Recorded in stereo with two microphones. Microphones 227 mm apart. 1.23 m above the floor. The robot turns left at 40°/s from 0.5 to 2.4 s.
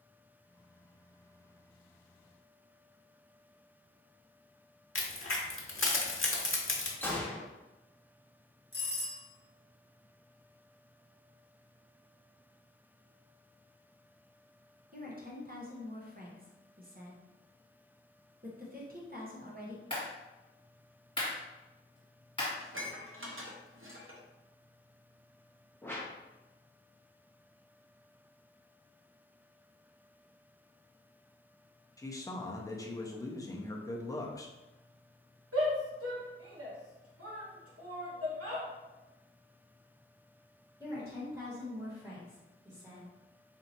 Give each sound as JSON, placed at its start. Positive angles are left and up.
{"t": 5.0, "sound": "a crack", "side_deg": 65, "distance_m": 0.8}
{"t": 7.0, "sound": "a gunshot", "side_deg": 10, "distance_m": 0.9}
{"t": 8.7, "sound": "a doorbell", "side_deg": 45, "distance_m": 1.2}
{"t": 14.9, "sound": "a woman speaking", "side_deg": -40, "distance_m": 1.0}
{"t": 19.9, "sound": "a clap", "side_deg": 25, "distance_m": 1.9}
{"t": 22.6, "sound": "dishes clattering", "side_deg": -60, "distance_m": 0.7}
{"t": 25.8, "sound": "a whoosh", "side_deg": 10, "distance_m": 0.8}
{"t": 32.0, "sound": "a man speaking", "side_deg": 15, "distance_m": 0.6}
{"t": 35.5, "sound": "a shout", "side_deg": -80, "distance_m": 1.0}
{"t": 40.8, "sound": "a woman speaking", "side_deg": -15, "distance_m": 1.6}